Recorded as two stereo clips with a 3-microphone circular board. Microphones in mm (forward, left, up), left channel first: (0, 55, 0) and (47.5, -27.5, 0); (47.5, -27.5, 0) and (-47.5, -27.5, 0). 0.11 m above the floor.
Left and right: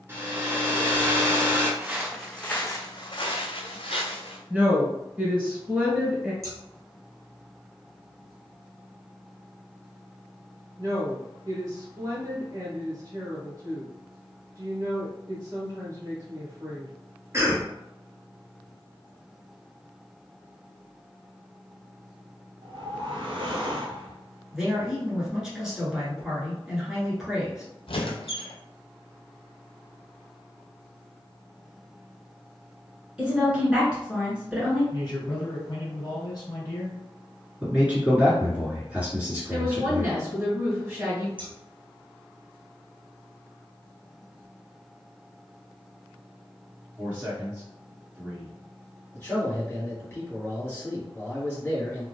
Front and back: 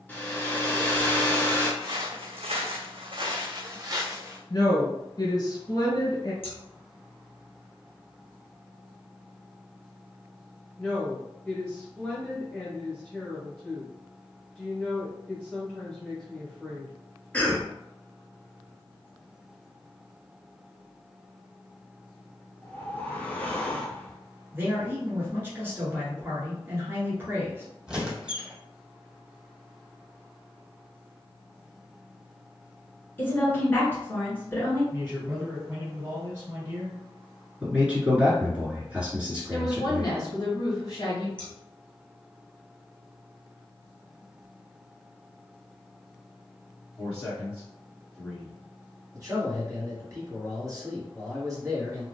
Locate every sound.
0.1 s a hair dryer: 40° right, 1.0 m
1.8 s footsteps: 135° right, 0.7 m; by 4.4 s 115° left, 1.1 m
4.5 s a woman speaking: 10° left, 1.4 m
6.4 s scissors: 5° right, 1.3 m
10.8 s a woman speaking: 70° right, 1.5 m
17.3 s a cough: 60° right, 1.1 m
22.6 s a whoosh: 70° right, 0.7 m
24.5 s a man speaking: 140° right, 1.3 m
27.9 s a squeak: 100° left, 0.5 m
33.2 s a woman speaking: straight ahead, 1.4 m
34.9 s a man speaking: 115° left, 1.3 m
37.6 s a man speaking: 115° right, 1.9 m
39.5 s a woman speaking: 5° right, 1.9 m
41.4 s scissors: 75° right, 1.3 m
47.0 s a man speaking: 70° right, 1.4 m
49.1 s a man speaking: 175° left, 1.7 m